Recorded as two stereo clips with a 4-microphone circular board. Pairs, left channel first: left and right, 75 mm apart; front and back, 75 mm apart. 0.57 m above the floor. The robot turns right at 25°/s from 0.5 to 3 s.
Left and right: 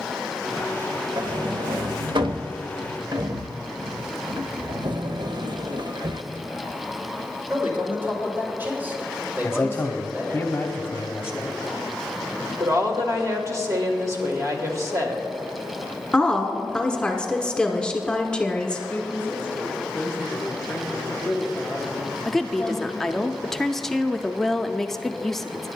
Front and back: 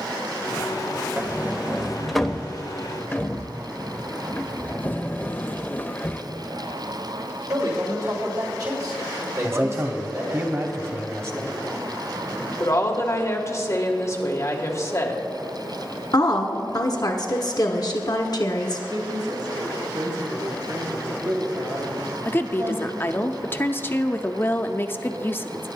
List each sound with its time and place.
1.2 s a sliding door: 115° right, 0.6 m; by 6.2 s 70° right, 0.6 m
7.5 s a man speaking: 150° right, 3 m
9.4 s a man speaking: 140° left, 1.1 m
12.6 s a woman speaking: 45° right, 1.9 m
16.1 s a woman speaking: 15° left, 1.2 m
18.9 s a woman speaking: 160° left, 3.5 m
22.2 s a woman speaking: 10° left, 0.6 m